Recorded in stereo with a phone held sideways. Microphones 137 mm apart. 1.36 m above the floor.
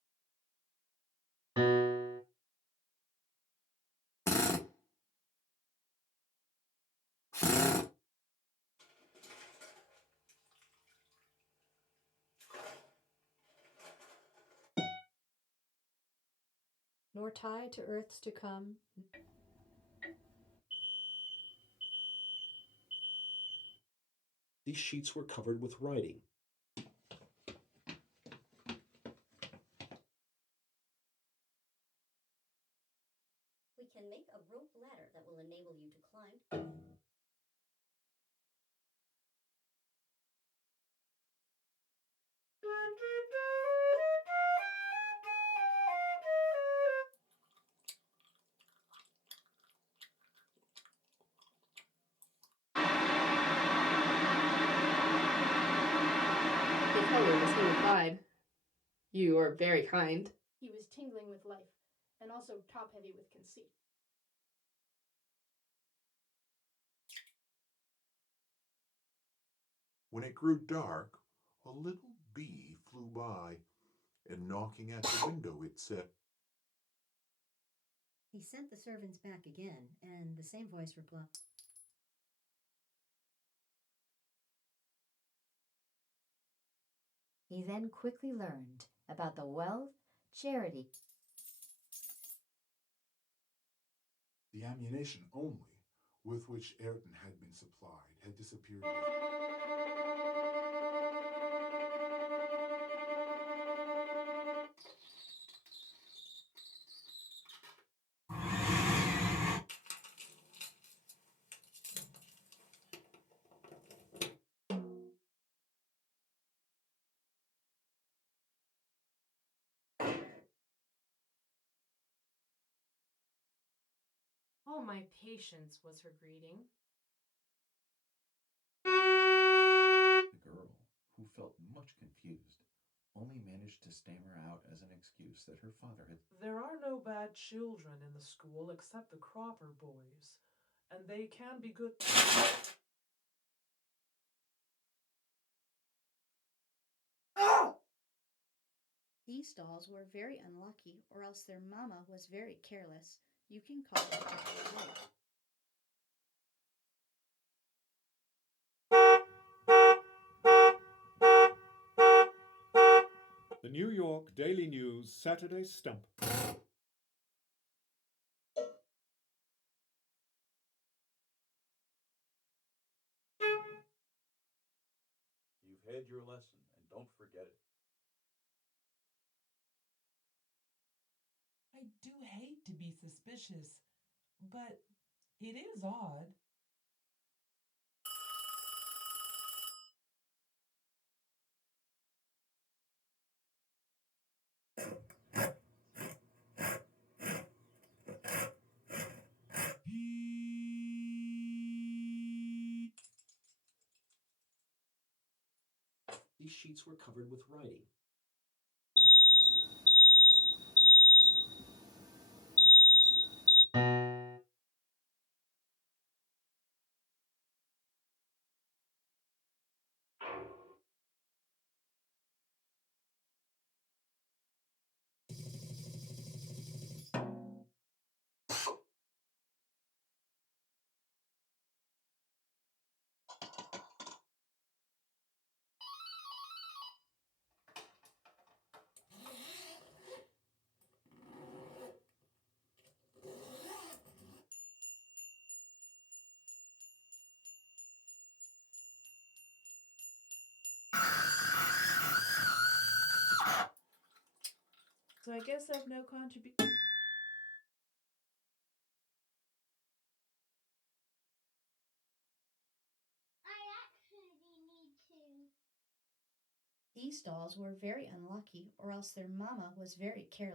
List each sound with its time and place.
1.6 s a piano: 25° right (ahead or behind), 2.5 m
4.3 s a drill: 20° left (ahead or behind), 0.9 m
8.8 s cutlery clinking: 5° left (ahead or behind), 1.4 m
14.8 s a guitar: 5° right (ahead or behind), 2 m
17.1 s a woman speaking: 35° left (ahead or behind), 0.8 m
19.1 s ticking: 10° left (ahead or behind), 1.3 m
20.7 s an alarm: 10° right (ahead or behind), 1.5 m
24.7 s a man speaking: 55° left (ahead or behind), 0.7 m
26.8 s running footsteps: 20° right (ahead or behind), 2 m; by 30.0 s 30° left (ahead or behind), 1.4 m
33.8 s a woman speaking: 25° right (ahead or behind), 2.0 m
36.5 s a piano: 10° left (ahead or behind), 1.6 m
42.6 s a flute: 10° right (ahead or behind), 1.3 m
47.1 s chewing: 40° right (ahead or behind), 0.6 m
52.8 s boiling: centre (ahead or behind), 0.8 m
56.9 s a woman speaking: 55° right (ahead or behind), 0.9 m
60.6 s a woman speaking: 15° right (ahead or behind), 1.8 m
67.1 s dripping: 35° right (ahead or behind), 1.9 m
70.1 s a man speaking: 25° left (ahead or behind), 0.7 m
75.0 s a drill: 35° right (ahead or behind), 0.9 m
78.3 s a woman speaking: 80° right, 0.8 m
81.3 s a clink: centre (ahead or behind), 1.0 m
87.5 s a woman speaking: 20° right (ahead or behind), 0.9 m
90.9 s a dropped coin: 10° right (ahead or behind), 2 m
94.5 s a man speaking: 25° right (ahead or behind), 1.6 m
98.8 s a violin: 15° left (ahead or behind), 1.3 m
104.8 s cutlery clinking: 15° right (ahead or behind), 1.5 m
108.3 s breathing: 15° right (ahead or behind), 2.5 m
109.7 s a squeak: 55° left (ahead or behind), 0.6 m
114.7 s a snare drum: 50° right (ahead or behind), 1.1 m
120.0 s hammering: 75° right (ahead or behind), 1.0 m
124.7 s a woman speaking: 15° left (ahead or behind), 1.9 m
128.8 s a violin: 15° left (ahead or behind), 0.6 m
130.3 s a man speaking: 85° right, 1.0 m
136.3 s a woman speaking: 5° right (ahead or behind), 1.9 m
142.0 s crumpling: 40° right (ahead or behind), 0.8 m
147.4 s a shout: 15° left (ahead or behind), 1.8 m
149.3 s a woman speaking: 80° left, 0.5 m
153.9 s breaking glass: 40° right (ahead or behind), 1.4 m
158.9 s an alarm: 25° right (ahead or behind), 0.6 m
163.6 s a man speaking: 45° left (ahead or behind), 0.5 m
166.2 s a drill: 10° left (ahead or behind), 1.7 m
168.6 s a cowbell: 40° left (ahead or behind), 0.8 m
173.4 s a trumpet: 50° left (ahead or behind), 0.7 m
175.6 s a man speaking: 15° right (ahead or behind), 1.7 m
181.7 s a woman speaking: 45° right (ahead or behind), 1.2 m
188.1 s a phone ringing: 10° left (ahead or behind), 1.6 m
194.8 s sawing: 80° right, 0.7 m
199.8 s a phone buzzing: centre (ahead or behind), 2 m
203.0 s keys jangling: 30° right (ahead or behind), 1.9 m
206.4 s a man speaking: 35° right (ahead or behind), 1.9 m
209.0 s an alarm: 25° right (ahead or behind), 0.7 m
213.7 s a piano: 30° right (ahead or behind), 1.6 m
220.2 s a clunk: 40° right (ahead or behind), 1.7 m
225.3 s a gunshot: centre (ahead or behind), 1.8 m
227.1 s a snare drum: 10° left (ahead or behind), 0.8 m
228.5 s a drill: 20° right (ahead or behind), 1.4 m
233.3 s a dropped coin: 20° right (ahead or behind), 2.5 m
235.8 s a doorbell: 5° right (ahead or behind), 1.9 m
239.0 s a zipper: 30° left (ahead or behind), 1.2 m
244.5 s a bell: 30° right (ahead or behind), 0.7 m
250.9 s a scream: 25° left (ahead or behind), 1.2 m
253.8 s chewing: 25° right (ahead or behind), 1.6 m
255.2 s a woman speaking: 60° left (ahead or behind), 0.7 m
256.6 s a guitar: 30° right (ahead or behind), 0.5 m
263.4 s a child speaking: 35° right (ahead or behind), 1.9 m
266.9 s a woman speaking: 55° right (ahead or behind), 1.1 m